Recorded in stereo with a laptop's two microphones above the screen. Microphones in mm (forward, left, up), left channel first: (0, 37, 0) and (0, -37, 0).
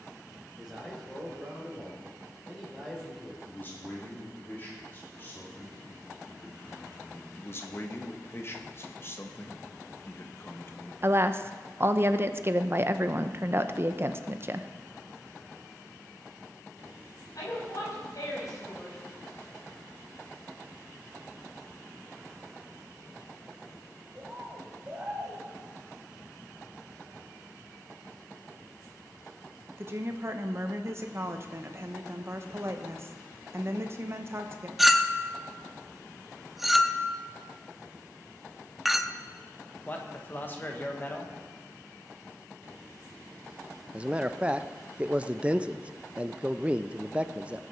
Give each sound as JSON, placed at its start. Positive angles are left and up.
{"t": 0.6, "sound": "a man speaking", "side_deg": 10, "distance_m": 3.5}
{"t": 3.5, "sound": "a man speaking", "side_deg": 35, "distance_m": 2.5}
{"t": 7.4, "sound": "a man speaking", "side_deg": 40, "distance_m": 1.0}
{"t": 11.0, "sound": "a woman speaking", "side_deg": -35, "distance_m": 0.6}
{"t": 17.4, "sound": "a woman speaking", "side_deg": 60, "distance_m": 6.5}
{"t": 24.1, "sound": "a bird", "side_deg": -20, "distance_m": 2.0}
{"t": 29.8, "sound": "a woman speaking", "side_deg": -35, "distance_m": 0.9}
{"t": 34.8, "sound": "a clink", "side_deg": -5, "distance_m": 0.7}
{"t": 39.9, "sound": "a man speaking", "side_deg": 30, "distance_m": 1.2}
{"t": 43.9, "sound": "a man speaking", "side_deg": -20, "distance_m": 0.5}